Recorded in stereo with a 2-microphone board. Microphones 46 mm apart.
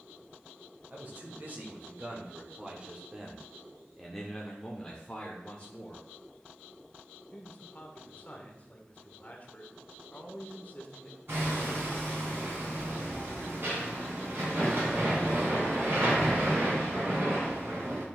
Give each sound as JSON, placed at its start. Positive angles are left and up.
{"t": 0.9, "sound": "a man speaking", "side_deg": -45, "distance_m": 2.0}
{"t": 7.3, "sound": "a man speaking", "side_deg": 35, "distance_m": 1.4}
{"t": 11.3, "sound": "hammering", "side_deg": -65, "distance_m": 4.0}